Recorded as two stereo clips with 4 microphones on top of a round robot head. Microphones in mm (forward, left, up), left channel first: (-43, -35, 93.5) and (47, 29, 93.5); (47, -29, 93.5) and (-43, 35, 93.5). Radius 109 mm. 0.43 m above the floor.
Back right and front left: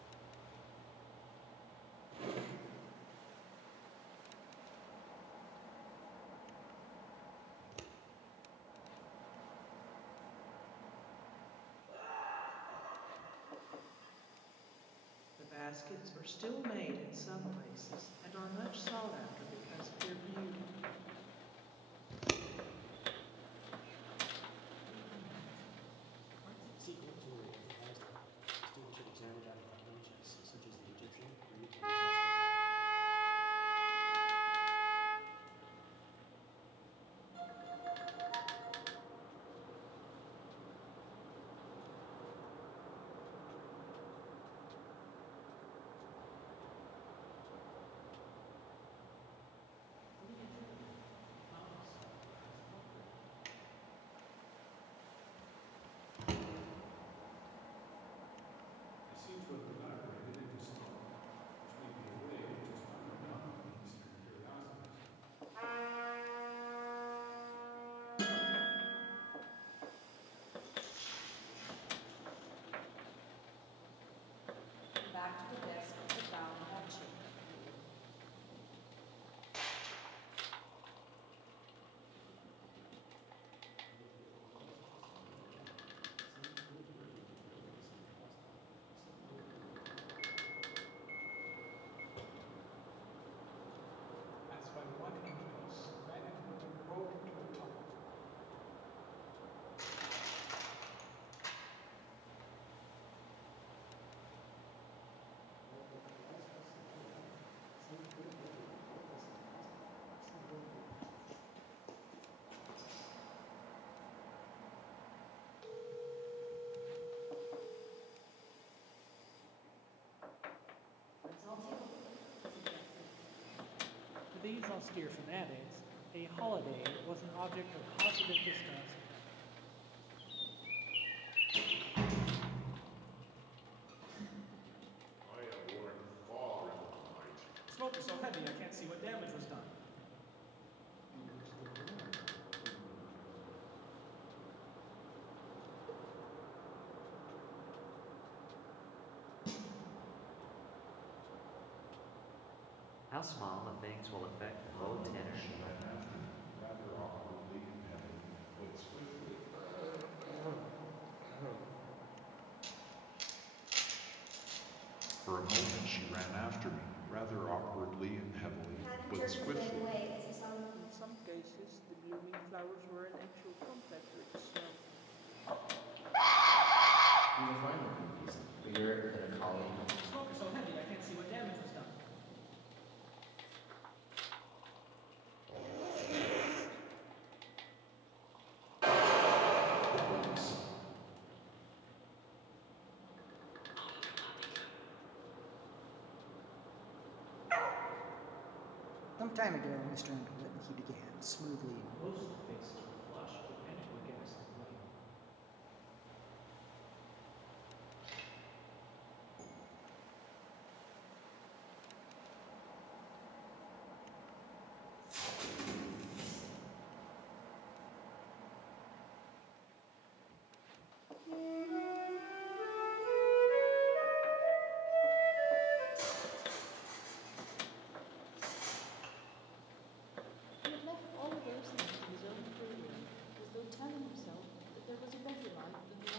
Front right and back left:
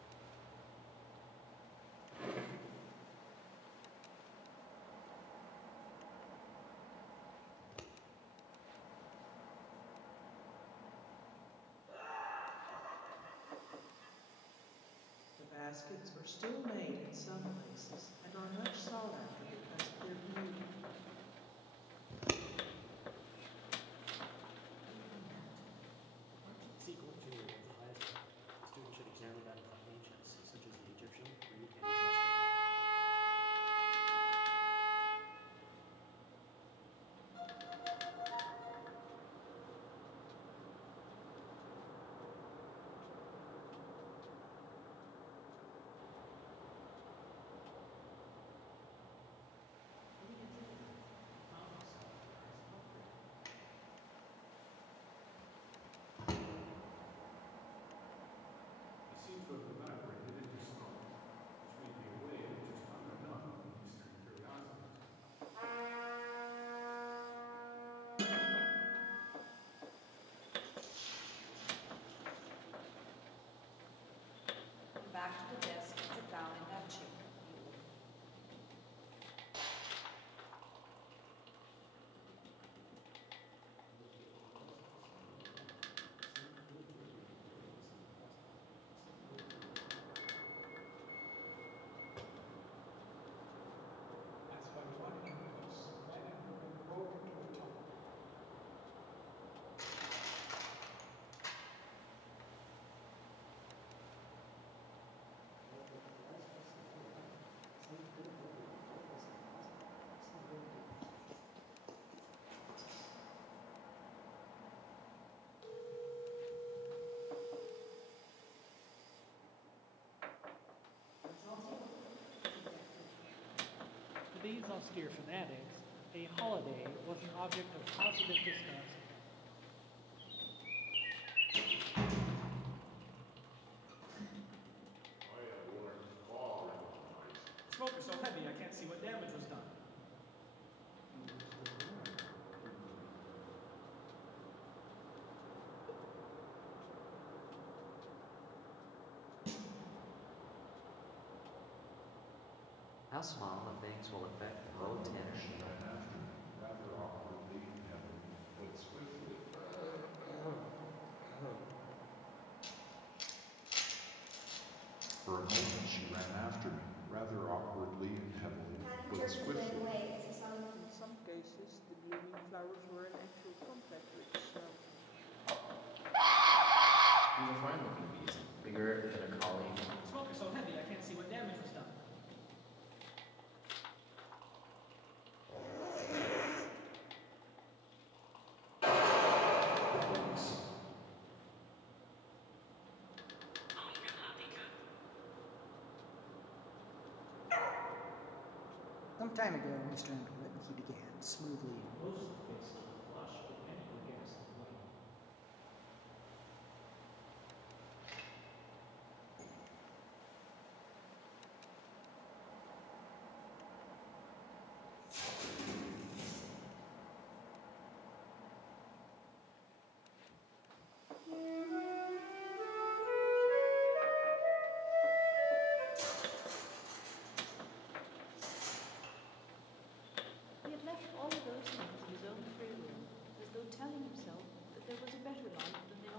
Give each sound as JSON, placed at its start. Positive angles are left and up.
{"t": 2.1, "sound": "a drawer", "azimuth_deg": 70, "distance_m": 0.7}
{"t": 7.6, "sound": "scissors", "azimuth_deg": 45, "distance_m": 0.7}
{"t": 11.9, "sound": "laughter", "azimuth_deg": 55, "distance_m": 4.5}
{"t": 15.4, "sound": "a woman speaking", "azimuth_deg": -70, "distance_m": 1.7}
{"t": 22.1, "sound": "scissors", "azimuth_deg": 130, "distance_m": 0.8}
{"t": 24.9, "sound": "a man speaking", "azimuth_deg": 155, "distance_m": 5.0}
{"t": 26.8, "sound": "a man speaking", "azimuth_deg": -155, "distance_m": 1.4}
{"t": 31.8, "sound": "a trumpet", "azimuth_deg": 110, "distance_m": 0.6}
{"t": 37.4, "sound": "a violin", "azimuth_deg": 5, "distance_m": 1.2}
{"t": 50.2, "sound": "a man speaking", "azimuth_deg": -170, "distance_m": 1.6}
{"t": 53.5, "sound": "a drawer", "azimuth_deg": 20, "distance_m": 1.0}
{"t": 59.1, "sound": "a man speaking", "azimuth_deg": -145, "distance_m": 4.5}
{"t": 65.5, "sound": "a trumpet", "azimuth_deg": 105, "distance_m": 3.0}
{"t": 68.2, "sound": "a guitar", "azimuth_deg": 170, "distance_m": 4.0}
{"t": 70.6, "sound": "a splash", "azimuth_deg": 150, "distance_m": 2.0}
{"t": 75.0, "sound": "a woman speaking", "azimuth_deg": -125, "distance_m": 1.8}
{"t": 79.5, "sound": "a gunshot", "azimuth_deg": 135, "distance_m": 1.1}
{"t": 83.9, "sound": "a man speaking", "azimuth_deg": -10, "distance_m": 3.0}
{"t": 90.2, "sound": "a microwave", "azimuth_deg": -25, "distance_m": 0.9}
{"t": 92.2, "sound": "a drawer", "azimuth_deg": -130, "distance_m": 1.2}
{"t": 94.5, "sound": "a man speaking", "azimuth_deg": 135, "distance_m": 3.5}
{"t": 99.8, "sound": "crushing", "azimuth_deg": -90, "distance_m": 1.4}
{"t": 105.7, "sound": "a man speaking", "azimuth_deg": -165, "distance_m": 3.5}
{"t": 110.9, "sound": "running footsteps", "azimuth_deg": -55, "distance_m": 0.6}
{"t": 115.6, "sound": "a phone ringing", "azimuth_deg": -60, "distance_m": 1.8}
{"t": 121.2, "sound": "a woman speaking", "azimuth_deg": -35, "distance_m": 2.5}
{"t": 124.3, "sound": "a man speaking", "azimuth_deg": 80, "distance_m": 0.8}
{"t": 128.0, "sound": "a bird", "azimuth_deg": -110, "distance_m": 0.6}
{"t": 131.5, "sound": "a rattle", "azimuth_deg": 85, "distance_m": 2.0}
{"t": 135.2, "sound": "a man speaking", "azimuth_deg": 130, "distance_m": 1.7}
{"t": 137.7, "sound": "a man speaking", "azimuth_deg": 90, "distance_m": 1.8}
{"t": 141.1, "sound": "a man speaking", "azimuth_deg": -80, "distance_m": 1.4}
{"t": 145.9, "sound": "a cowbell", "azimuth_deg": -20, "distance_m": 1.1}
{"t": 149.5, "sound": "a snare drum", "azimuth_deg": 170, "distance_m": 1.6}
{"t": 153.1, "sound": "a man speaking", "azimuth_deg": -80, "distance_m": 1.2}
{"t": 154.7, "sound": "a man speaking", "azimuth_deg": -165, "distance_m": 2.5}
{"t": 159.5, "sound": "a cough", "azimuth_deg": 5, "distance_m": 1.4}
{"t": 162.6, "sound": "a camera shutter", "azimuth_deg": 5, "distance_m": 1.2}
{"t": 165.3, "sound": "a man speaking", "azimuth_deg": 135, "distance_m": 1.4}
{"t": 168.8, "sound": "a woman speaking", "azimuth_deg": 175, "distance_m": 3.5}
{"t": 170.7, "sound": "a woman speaking", "azimuth_deg": -5, "distance_m": 0.9}
{"t": 175.5, "sound": "a scream", "azimuth_deg": 175, "distance_m": 1.1}
{"t": 177.4, "sound": "a man speaking", "azimuth_deg": -130, "distance_m": 2.0}
{"t": 180.0, "sound": "a man speaking", "azimuth_deg": -105, "distance_m": 1.4}
{"t": 185.5, "sound": "a zipper", "azimuth_deg": 30, "distance_m": 0.7}
{"t": 188.8, "sound": "a drill", "azimuth_deg": -10, "distance_m": 4.5}
{"t": 193.8, "sound": "whispering", "azimuth_deg": -145, "distance_m": 1.6}
{"t": 197.5, "sound": "a dog barking", "azimuth_deg": -45, "distance_m": 1.1}
{"t": 199.2, "sound": "a man speaking", "azimuth_deg": 0, "distance_m": 0.8}
{"t": 202.0, "sound": "a man speaking", "azimuth_deg": -40, "distance_m": 1.9}
{"t": 208.0, "sound": "a camera shutter", "azimuth_deg": 75, "distance_m": 1.5}
{"t": 209.4, "sound": "dishes clattering", "azimuth_deg": -10, "distance_m": 5.5}
{"t": 214.8, "sound": "tape being pulled", "azimuth_deg": -45, "distance_m": 4.0}
{"t": 221.3, "sound": "a flute", "azimuth_deg": -175, "distance_m": 2.5}
{"t": 225.9, "sound": "cutlery clinking", "azimuth_deg": 145, "distance_m": 5.0}
{"t": 229.0, "sound": "dishes clattering", "azimuth_deg": 115, "distance_m": 2.5}
{"t": 230.7, "sound": "a woman speaking", "azimuth_deg": -115, "distance_m": 1.1}